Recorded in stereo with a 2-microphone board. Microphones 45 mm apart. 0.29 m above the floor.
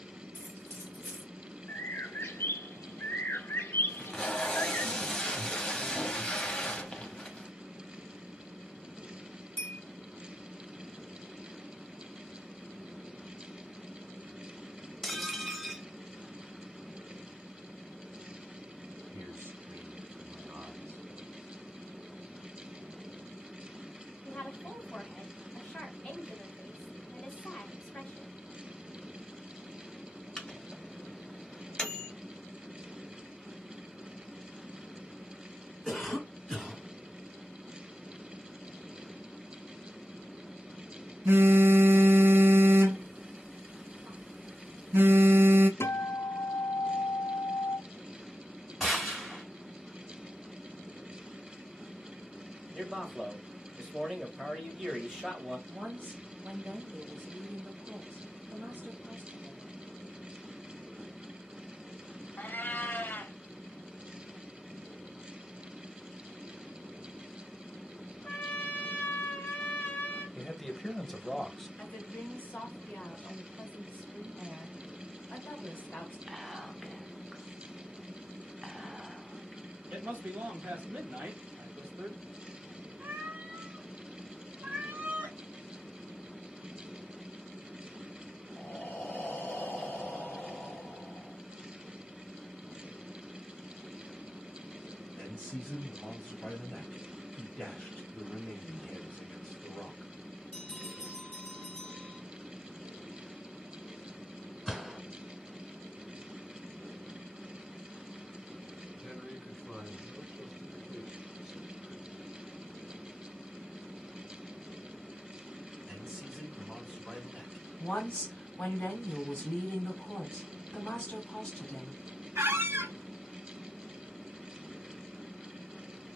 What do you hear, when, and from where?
0.3 s keys jangling: 50° right (ahead or behind), 1.8 m
1.7 s a bird: 55° left (ahead or behind), 0.8 m
3.9 s tape being pulled: 15° left (ahead or behind), 0.9 m
9.6 s a bell: 30° left (ahead or behind), 1.9 m
15.0 s dishes clattering: centre (ahead or behind), 0.8 m
19.1 s a man speaking: 60° right (ahead or behind), 2.0 m
24.2 s a woman speaking: 15° left (ahead or behind), 1.5 m
30.4 s a microwave: 15° left (ahead or behind), 0.8 m
35.9 s a cough: 5° right (ahead or behind), 3 m
41.2 s a phone buzzing: 55° right (ahead or behind), 0.5 m
45.8 s a guitar: 75° left (ahead or behind), 0.7 m
48.8 s a gunshot: centre (ahead or behind), 2.5 m
52.7 s a man speaking: 15° right (ahead or behind), 1.4 m
55.7 s a woman speaking: 35° right (ahead or behind), 1.1 m
62.4 s a cat meowing: 40° left (ahead or behind), 0.6 m
68.2 s a trumpet: 35° left (ahead or behind), 1.1 m
70.3 s a man speaking: 5° left (ahead or behind), 1.0 m
71.8 s a woman speaking: 30° left (ahead or behind), 2 m
76.3 s whispering: 5° right (ahead or behind), 0.9 m
79.9 s a man speaking: 40° right (ahead or behind), 1.2 m
83.0 s a cat meowing: 40° right (ahead or behind), 1.1 m
88.6 s breathing: 35° left (ahead or behind), 1.4 m
95.1 s a man speaking: 15° left (ahead or behind), 1.3 m
100.5 s a bell: 15° left (ahead or behind), 1.9 m
104.7 s a gunshot: 10° right (ahead or behind), 1.4 m
109.0 s a man speaking: 5° right (ahead or behind), 2.5 m
115.8 s a man speaking: 15° right (ahead or behind), 2.5 m
117.8 s a woman speaking: 25° left (ahead or behind), 2 m
122.4 s a squeak: 65° right (ahead or behind), 0.5 m